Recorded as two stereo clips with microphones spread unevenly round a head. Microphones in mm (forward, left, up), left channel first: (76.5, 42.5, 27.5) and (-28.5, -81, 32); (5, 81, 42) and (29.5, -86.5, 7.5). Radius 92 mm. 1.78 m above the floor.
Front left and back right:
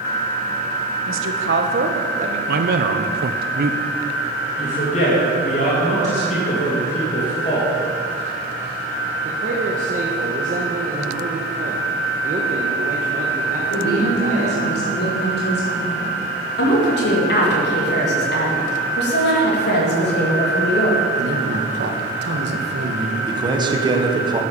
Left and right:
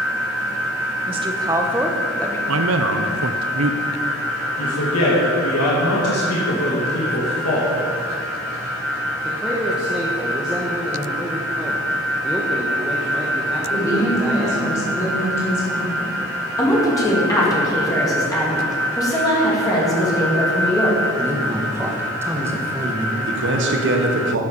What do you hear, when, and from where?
1.1 s a woman speaking: 145° right, 1.3 m; by 2.4 s 170° left, 1.3 m
2.5 s a man speaking: 105° right, 0.8 m
4.6 s a woman speaking: 105° left, 3 m
9.2 s a man speaking: 175° right, 1.3 m
13.7 s a woman speaking: 30° left, 5 m
16.6 s a woman speaking: 25° left, 3.5 m
21.2 s a man speaking: 165° right, 1.5 m
23.3 s a man speaking: 65° right, 1.9 m